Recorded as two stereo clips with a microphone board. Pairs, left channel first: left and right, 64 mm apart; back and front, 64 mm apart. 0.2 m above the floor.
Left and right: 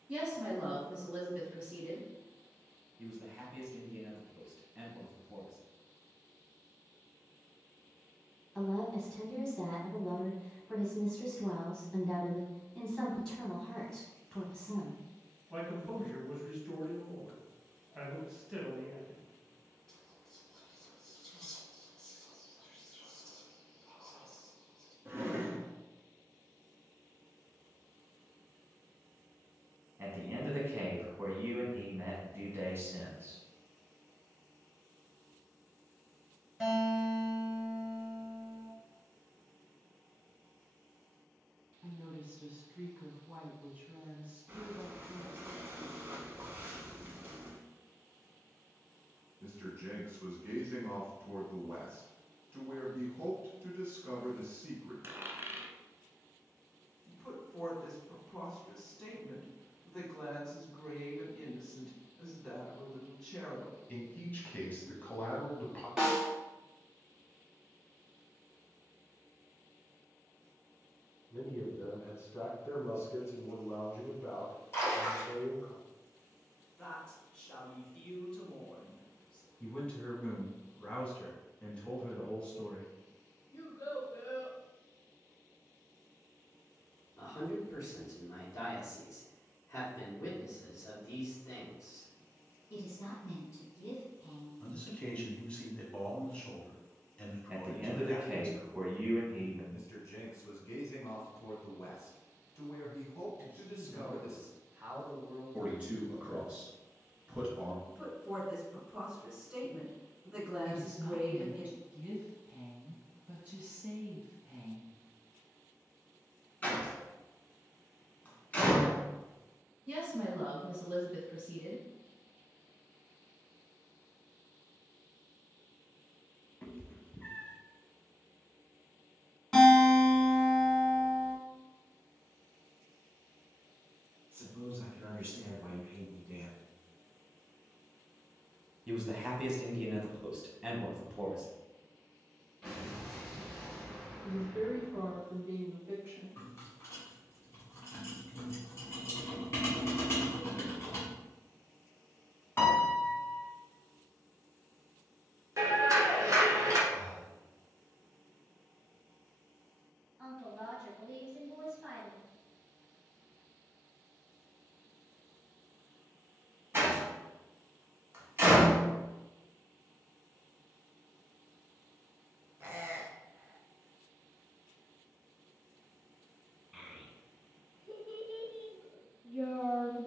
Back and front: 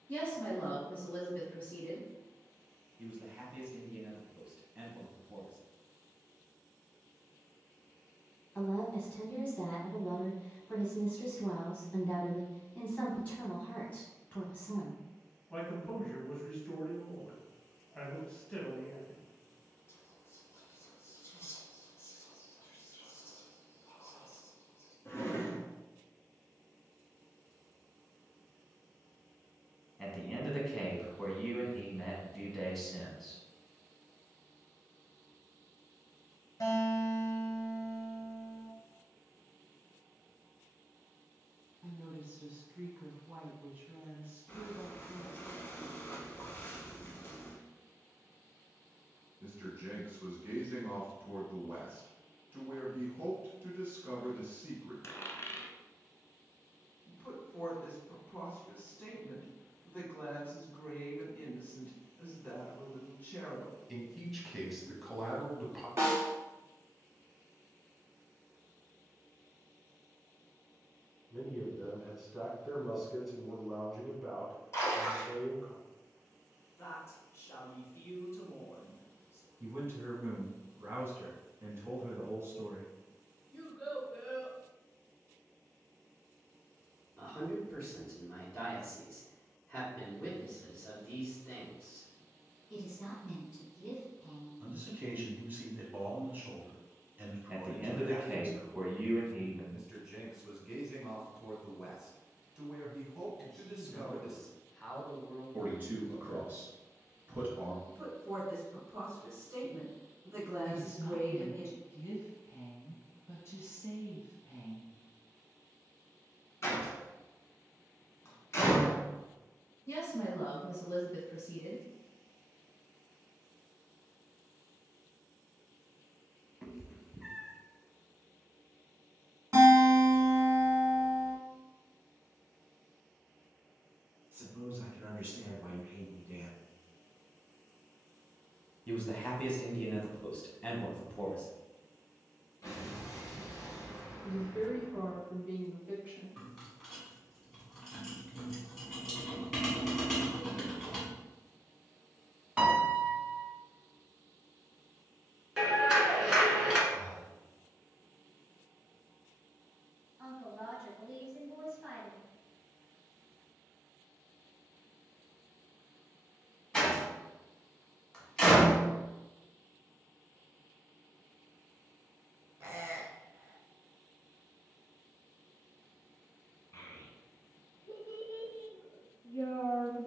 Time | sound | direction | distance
0.1 | a woman speaking | 150° right | 1.6 m
3.0 | a man speaking | 30° right | 1.0 m
8.6 | a woman speaking | 155° left | 1.1 m
15.5 | a man speaking | 135° right | 1.3 m
19.9 | whispering | 170° left | 1.3 m
25.1 | a drawer | 135° right | 0.8 m
30.0 | a man speaking | 95° right | 1.2 m
36.6 | a guitar | 175° right | 1.6 m
41.8 | a woman speaking | 40° right | 1.2 m
44.5 | breathing | 135° right | 1.0 m
49.4 | a man speaking | 50° right | 1.6 m
55.0 | a dropped coin | 140° right | 0.5 m
57.1 | a woman speaking | 165° left | 1.8 m
63.9 | a man speaking | 90° left | 1.0 m
66.0 | a snare drum | 20° right | 1.8 m
71.3 | a man speaking | 95° left | 1.9 m
74.7 | a splash | 140° left | 1.8 m
76.8 | a woman speaking | 160° left | 1.5 m
79.6 | a man speaking | 20° left | 1.7 m
83.5 | a child speaking | 105° left | 1.8 m
87.2 | a man speaking | 115° left | 2.0 m
92.7 | a woman speaking | 80° left | 1.8 m
94.6 | a man speaking | 35° left | 1.2 m
97.5 | a man speaking | 45° right | 1.2 m
99.7 | a man speaking | 80° left | 1.7 m
103.4 | a man speaking | 100° right | 1.1 m
105.5 | a man speaking | 35° right | 1.3 m
107.8 | a woman speaking | 15° right | 2.0 m
110.6 | a woman speaking | 155° right | 1.8 m
116.6 | a door slam | 150° left | 1.1 m
119.9 | a woman speaking | 165° right | 1.7 m
126.6 | a cat meowing | 75° left | 0.5 m
129.5 | a guitar | 10° left | 1.5 m
134.3 | a man speaking | 45° right | 1.6 m
138.9 | a man speaking | 145° right | 1.0 m
142.6 | an explosion | 165° left | 1.8 m
144.2 | a woman speaking | 55° right | 1.7 m
146.4 | a rattle | 100° left | 1.7 m
152.6 | a piano | 65° left | 1.2 m
155.6 | a clap | 75° right | 1.5 m
156.9 | breathing | 75° right | 1.9 m
160.2 | a woman speaking | 50° right | 1.5 m
166.7 | a door slam | 105° right | 1.2 m
172.6 | a squeak | 40° right | 0.7 m
176.7 | a child speaking | straight behind | 0.9 m